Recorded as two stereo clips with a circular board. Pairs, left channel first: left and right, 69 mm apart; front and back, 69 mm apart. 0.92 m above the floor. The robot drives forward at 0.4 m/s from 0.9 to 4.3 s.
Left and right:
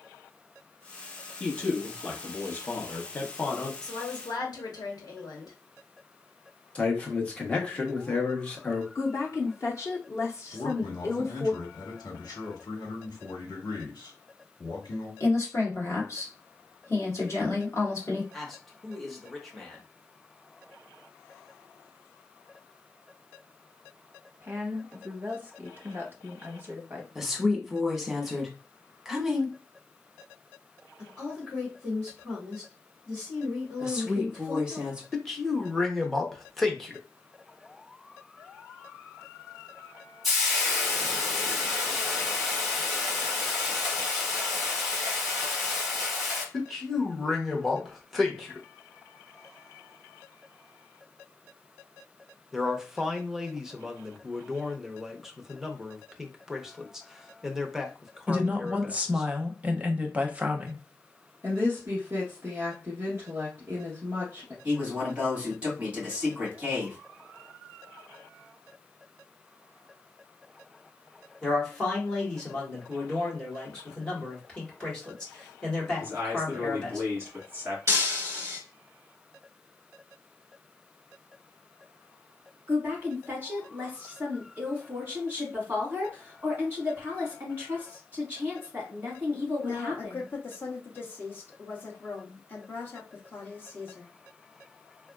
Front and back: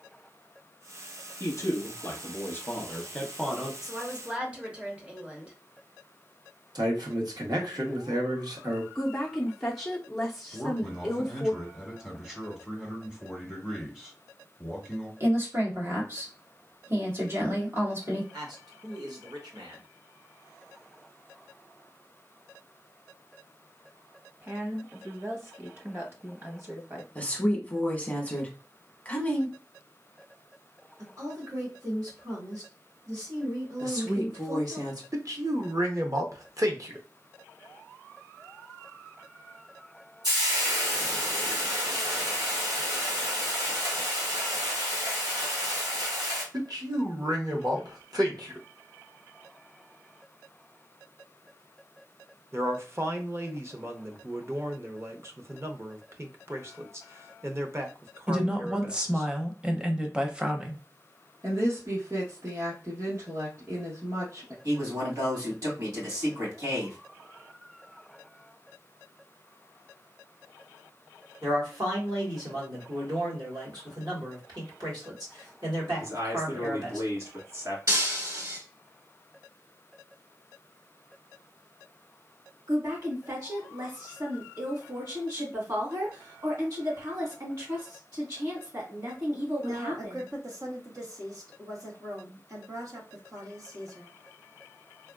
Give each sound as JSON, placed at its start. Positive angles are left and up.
{"t": 1.4, "sound": "a man speaking", "azimuth_deg": 20, "distance_m": 1.2}
{"t": 3.8, "sound": "a woman speaking", "azimuth_deg": 95, "distance_m": 1.0}
{"t": 6.8, "sound": "a man speaking", "azimuth_deg": 165, "distance_m": 1.0}
{"t": 8.9, "sound": "a woman speaking", "azimuth_deg": 90, "distance_m": 0.5}
{"t": 10.5, "sound": "a man speaking", "azimuth_deg": 100, "distance_m": 1.4}
{"t": 15.2, "sound": "a woman speaking", "azimuth_deg": 135, "distance_m": 1.3}
{"t": 18.3, "sound": "a man speaking", "azimuth_deg": 180, "distance_m": 1.3}
{"t": 24.4, "sound": "a woman speaking", "azimuth_deg": -140, "distance_m": 1.0}
{"t": 27.1, "sound": "a woman speaking", "azimuth_deg": -15, "distance_m": 0.8}
{"t": 31.0, "sound": "a woman speaking", "azimuth_deg": 165, "distance_m": 1.7}
{"t": 33.8, "sound": "a woman speaking", "azimuth_deg": -165, "distance_m": 1.2}
{"t": 35.1, "sound": "a man speaking", "azimuth_deg": 175, "distance_m": 0.7}
{"t": 40.2, "sound": "frying", "azimuth_deg": 180, "distance_m": 1.7}
{"t": 46.5, "sound": "a man speaking", "azimuth_deg": 180, "distance_m": 0.9}
{"t": 52.5, "sound": "a man speaking", "azimuth_deg": -165, "distance_m": 0.6}
{"t": 58.3, "sound": "a woman speaking", "azimuth_deg": -120, "distance_m": 0.6}
{"t": 61.4, "sound": "a woman speaking", "azimuth_deg": -140, "distance_m": 1.6}
{"t": 64.6, "sound": "a man speaking", "azimuth_deg": -160, "distance_m": 2.0}
{"t": 71.4, "sound": "a man speaking", "azimuth_deg": 165, "distance_m": 1.6}
{"t": 76.0, "sound": "a man speaking", "azimuth_deg": -145, "distance_m": 2.0}
{"t": 77.9, "sound": "breaking glass", "azimuth_deg": -140, "distance_m": 1.6}
{"t": 82.7, "sound": "a woman speaking", "azimuth_deg": -150, "distance_m": 2.0}
{"t": 89.6, "sound": "a woman speaking", "azimuth_deg": 150, "distance_m": 1.1}